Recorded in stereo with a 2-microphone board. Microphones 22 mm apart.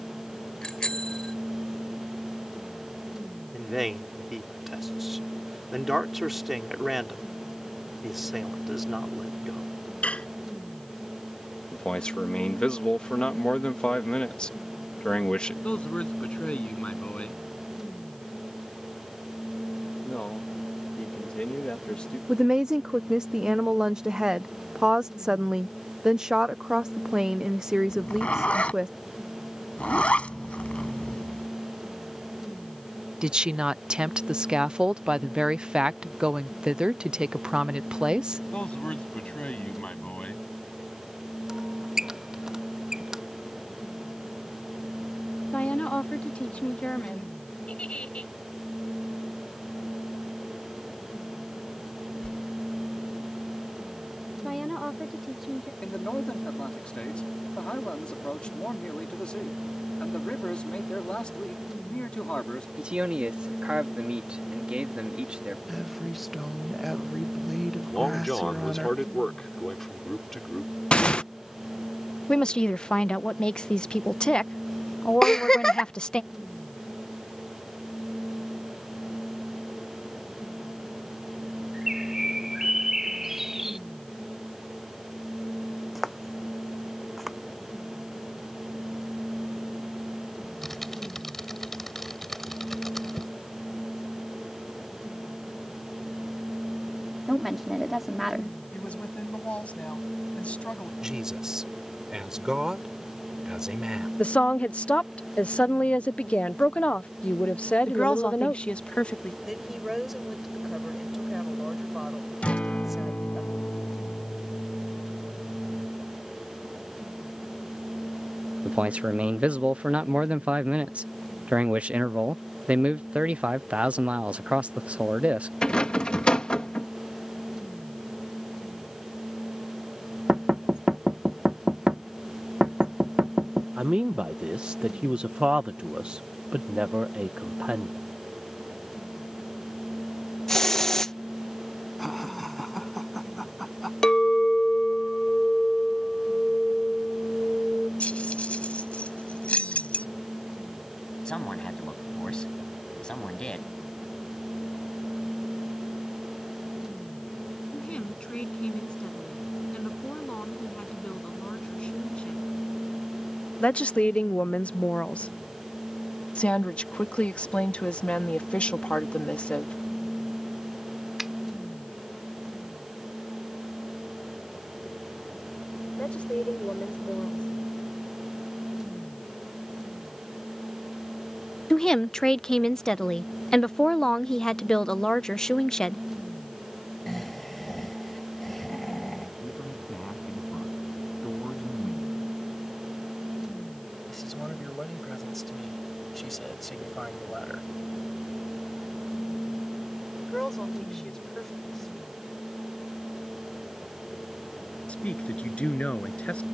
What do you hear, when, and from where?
0.6 s a bicycle bell: 35° left (ahead or behind)
3.5 s a man speaking: 5° right (ahead or behind)
10.0 s dishes clattering: 75° left (ahead or behind)
11.7 s a man speaking: 50° left (ahead or behind)
15.6 s a man speaking: 65° left (ahead or behind)
20.1 s a man speaking: 50° left (ahead or behind)
22.3 s a woman speaking: 35° right (ahead or behind)
27.9 s a zipper: 75° left (ahead or behind)
33.2 s a woman speaking: 40° right (ahead or behind)
38.5 s a man speaking: 70° left (ahead or behind)
41.5 s a squeak: 25° right (ahead or behind)
45.5 s a woman speaking: 85° left
47.7 s a giggle: 70° left (ahead or behind)
52.2 s a whoosh: 45° left (ahead or behind)
54.4 s a woman speaking: 10° right (ahead or behind)
55.8 s a man speaking: 55° left (ahead or behind)
62.8 s a man speaking: 60° right (ahead or behind)
65.7 s a woman speaking: 5° right (ahead or behind)
67.9 s a man speaking: 15° left (ahead or behind)
70.9 s tearing paper: 60° left (ahead or behind)
72.3 s a woman speaking: 45° left (ahead or behind)
75.2 s a giggle: 25° left (ahead or behind)
81.7 s a bird: 20° right (ahead or behind)
86.0 s footsteps: 5° right (ahead or behind); by 87.4 s centre (ahead or behind)
90.4 s typing on a keyboard: 10° left (ahead or behind)
97.3 s a woman speaking: 5° right (ahead or behind)
98.7 s a woman speaking: 85° left
101.0 s a man speaking: 30° right (ahead or behind)
104.2 s a woman speaking: 80° left
107.9 s a woman speaking: 70° left (ahead or behind)
109.4 s a woman speaking: 15° right (ahead or behind)
112.4 s a guitar: 70° left (ahead or behind)
118.7 s a man speaking: 80° right
125.6 s a rattle: 45° left (ahead or behind)
130.3 s knocking: 40° right (ahead or behind)
133.8 s a man speaking: 60° right (ahead or behind)
140.5 s a hiss: 25° left (ahead or behind)
142.0 s laughter: 5° left (ahead or behind)
144.0 s a clink: 35° left (ahead or behind)
148.0 s keys jangling: 80° left
151.2 s a man speaking: 45° left (ahead or behind)
157.7 s a woman speaking: 55° left (ahead or behind)
163.6 s a woman speaking: 80° left
166.3 s a woman speaking: 75° left (ahead or behind)
171.2 s a finger snap: 10° right (ahead or behind)
176.0 s a woman speaking: 75° left (ahead or behind)
181.7 s a woman speaking: 30° left (ahead or behind)
187.1 s snoring: 10° left (ahead or behind)
189.4 s a man speaking: 5° left (ahead or behind)
194.1 s a man speaking: 10° left (ahead or behind)
200.2 s a woman speaking: 10° left (ahead or behind)
204.9 s a man speaking: 70° left (ahead or behind)